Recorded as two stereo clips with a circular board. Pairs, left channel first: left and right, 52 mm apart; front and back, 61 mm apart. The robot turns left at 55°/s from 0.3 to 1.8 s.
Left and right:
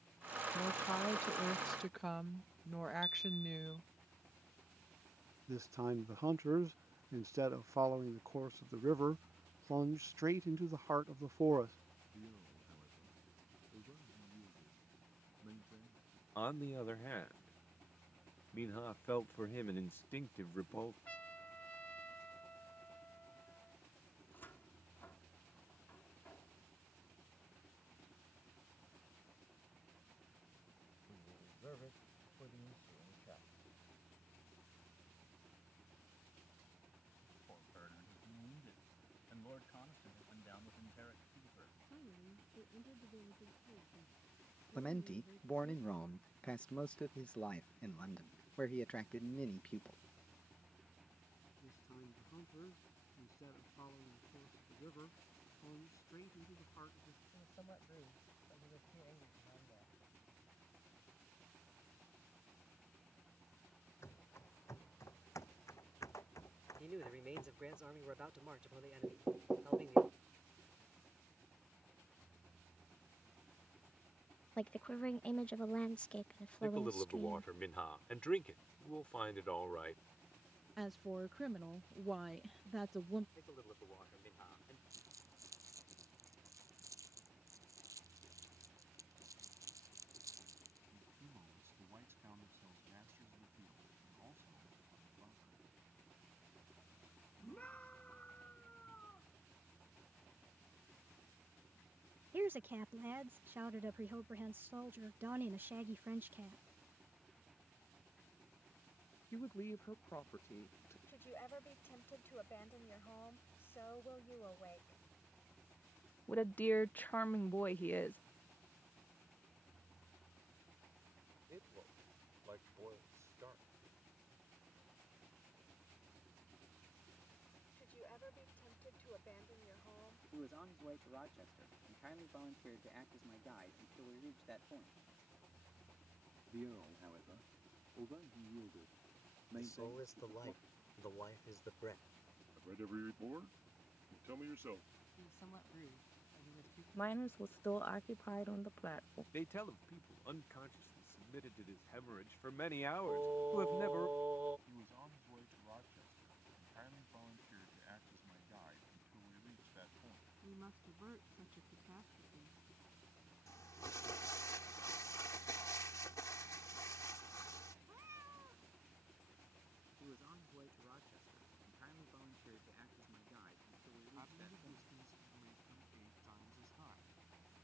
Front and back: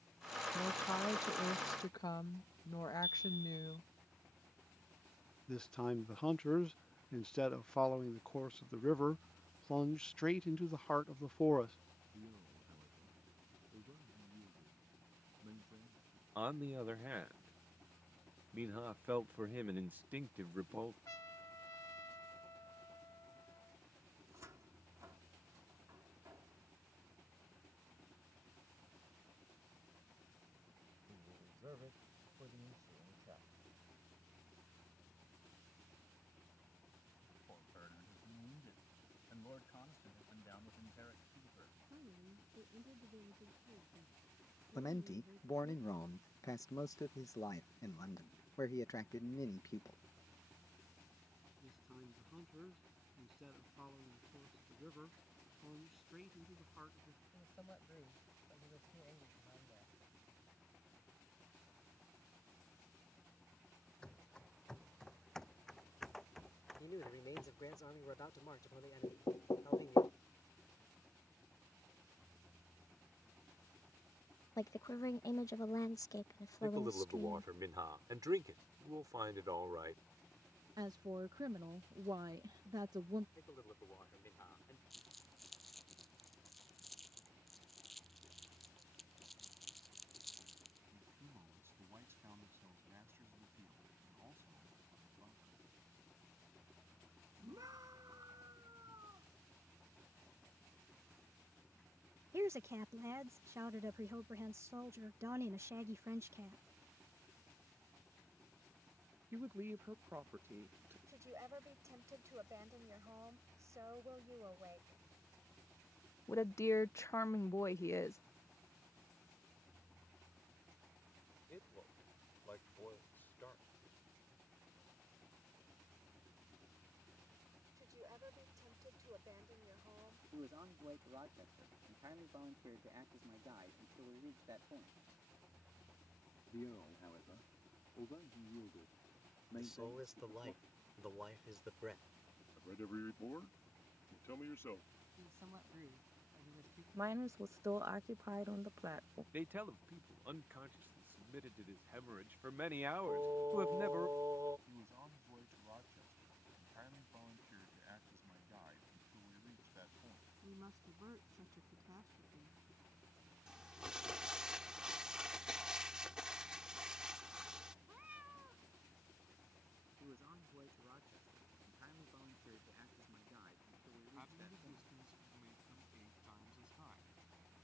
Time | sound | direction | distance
0.5 | a woman speaking | 70° left | ?
3.0 | a chime | 25° left | ?
5.5 | a man speaking | 80° right | ?
12.1 | a man speaking | 155° right | ?
16.4 | a man speaking | 125° left | ?
21.1 | a trumpet | 30° left | ?
24.2 | a cupboard door | 145° left | ?
31.1 | a man speaking | 150° left | ?
37.5 | a man speaking | 40° left | ?
41.9 | a woman speaking | 155° left | ?
44.8 | a man speaking | 25° left | ?
51.6 | a man speaking | 95° left | ?
57.3 | a man speaking | 75° left | ?
64.0 | running footsteps | 75° left | ?
66.8 | a man speaking | 15° right | ?
69.0 | knocking | 10° right | ?
74.6 | a woman speaking | 25° left | ?
76.6 | a man speaking | 160° left | ?
80.8 | a woman speaking | 175° right | ?
83.3 | a man speaking | 45° left | ?
84.9 | crumpling | 90° right | ?
90.9 | a man speaking | 130° right | ?
97.4 | a scream | 155° left | ?
102.3 | a woman speaking | 135° right | ?
109.3 | a woman speaking | 125° left | ?
111.1 | a woman speaking | 140° left | ?
116.3 | a woman speaking | 40° left | ?
121.5 | a man speaking | 60° right | ?
127.8 | a woman speaking | 155° left | ?
130.3 | a man speaking | straight behind | ?
136.5 | a man speaking | 35° right | ?
139.5 | a man speaking | 95° left | ?
142.6 | a man speaking | 45° right | ?
145.2 | a man speaking | 130° left | ?
146.9 | a woman speaking | 140° left | ?
149.3 | a man speaking | 125° left | ?
153.1 | singing | 140° right | ?
154.7 | a man speaking | 135° right | ?
160.4 | a woman speaking | 150° right | ?
163.5 | crumpling | 100° left | ?
167.8 | a cat meowing | 110° right | ?
170.0 | a man speaking | 135° right | ?
174.2 | a man speaking | 105° right | ?